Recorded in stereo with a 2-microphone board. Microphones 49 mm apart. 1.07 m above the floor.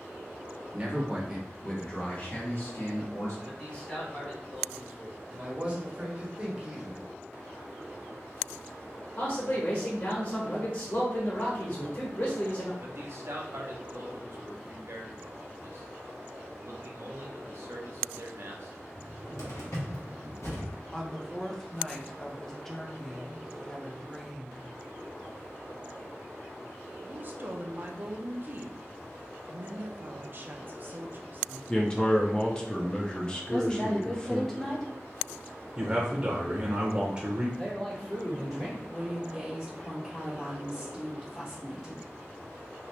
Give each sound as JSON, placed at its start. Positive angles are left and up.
{"t": 0.7, "sound": "a man speaking", "side_deg": -20, "distance_m": 1.1}
{"t": 3.5, "sound": "a man speaking", "side_deg": 30, "distance_m": 1.5}
{"t": 5.3, "sound": "a man speaking", "side_deg": -15, "distance_m": 1.7}
{"t": 9.2, "sound": "a man speaking", "side_deg": 55, "distance_m": 1.2}
{"t": 12.8, "sound": "a man speaking", "side_deg": -55, "distance_m": 0.9}
{"t": 18.9, "sound": "a cupboard door", "side_deg": 75, "distance_m": 1.1}
{"t": 20.9, "sound": "a woman speaking", "side_deg": 10, "distance_m": 0.6}
{"t": 27.0, "sound": "a woman speaking", "side_deg": -45, "distance_m": 0.5}
{"t": 31.7, "sound": "a man speaking", "side_deg": 15, "distance_m": 0.6}
{"t": 33.5, "sound": "a woman speaking", "side_deg": 10, "distance_m": 1.1}
{"t": 35.8, "sound": "a man speaking", "side_deg": -20, "distance_m": 0.6}
{"t": 37.6, "sound": "a man speaking", "side_deg": 5, "distance_m": 1.6}
{"t": 38.9, "sound": "a woman speaking", "side_deg": 0, "distance_m": 1.4}